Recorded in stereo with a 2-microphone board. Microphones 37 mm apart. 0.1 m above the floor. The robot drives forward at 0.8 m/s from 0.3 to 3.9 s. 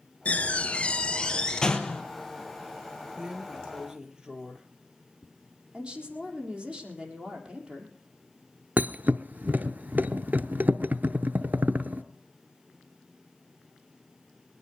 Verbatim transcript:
Yeah, I thought it was in a drawer. And she's more of a musician than you are a painter.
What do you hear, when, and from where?
0.2 s a door slam: 35° left (ahead or behind), 0.9 m; by 2.1 s 15° left (ahead or behind), 1.9 m
3.2 s a drawer: 25° right (ahead or behind), 0.7 m; by 5.3 s 15° right (ahead or behind), 1.1 m
5.7 s a woman speaking: 20° right (ahead or behind), 3.5 m
8.8 s a thud: 45° right (ahead or behind), 0.6 m